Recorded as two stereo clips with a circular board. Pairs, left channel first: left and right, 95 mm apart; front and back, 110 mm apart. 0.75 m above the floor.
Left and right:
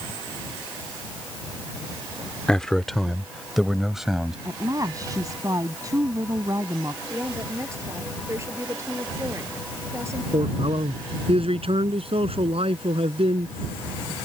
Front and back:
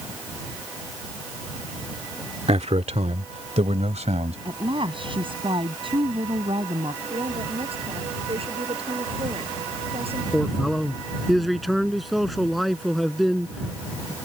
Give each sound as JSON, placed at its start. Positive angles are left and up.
{"t": 2.5, "sound": "a man speaking", "azimuth_deg": 170}
{"t": 4.5, "sound": "a woman speaking", "azimuth_deg": -140}
{"t": 7.1, "sound": "a woman speaking", "azimuth_deg": -150}
{"t": 10.3, "sound": "a man speaking", "azimuth_deg": -90}